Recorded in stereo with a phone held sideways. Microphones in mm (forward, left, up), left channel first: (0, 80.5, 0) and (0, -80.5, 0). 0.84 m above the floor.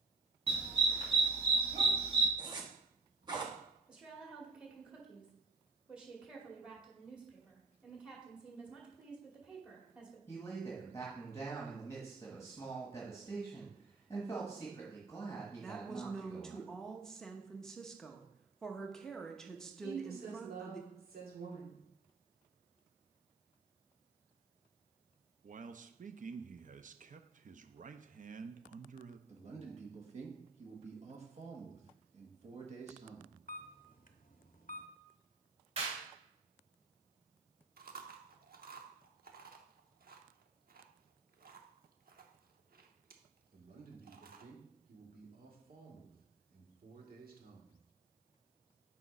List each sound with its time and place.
0.5 s a dog barking: 40° right (ahead or behind), 3 m; by 2.3 s 35° right (ahead or behind), 1.8 m
2.4 s a zipper: 25° right (ahead or behind), 1.2 m
3.9 s a woman speaking: 5° right (ahead or behind), 2 m
10.3 s a man speaking: 20° left (ahead or behind), 1.3 m
15.6 s a woman speaking: 5° left (ahead or behind), 0.9 m
19.8 s a woman speaking: 70° right (ahead or behind), 2.5 m
25.4 s a man speaking: 55° right (ahead or behind), 0.6 m
29.3 s a man speaking: 45° right (ahead or behind), 1.5 m
33.5 s a camera shutter: 55° left (ahead or behind), 0.6 m
35.8 s a clap: 40° right (ahead or behind), 4 m
37.8 s chewing: 70° right (ahead or behind), 0.9 m
43.5 s a man speaking: 70° right (ahead or behind), 1.8 m